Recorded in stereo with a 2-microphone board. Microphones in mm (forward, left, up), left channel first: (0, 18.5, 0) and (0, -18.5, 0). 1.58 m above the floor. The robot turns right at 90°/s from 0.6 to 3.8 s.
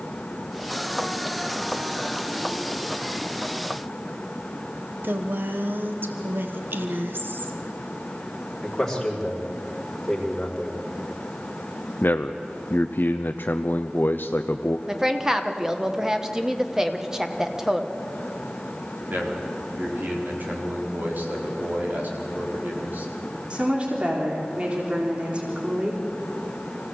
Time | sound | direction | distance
5.0 | a woman speaking | 70° right (ahead or behind) | 1.4 m
8.6 | a man speaking | 10° left (ahead or behind) | 4.5 m
12.0 | a man speaking | 65° left (ahead or behind) | 0.7 m
14.9 | a woman speaking | 15° right (ahead or behind) | 1.4 m
19.1 | a man speaking | 60° right (ahead or behind) | 4.5 m
23.5 | a woman speaking | 35° right (ahead or behind) | 3.5 m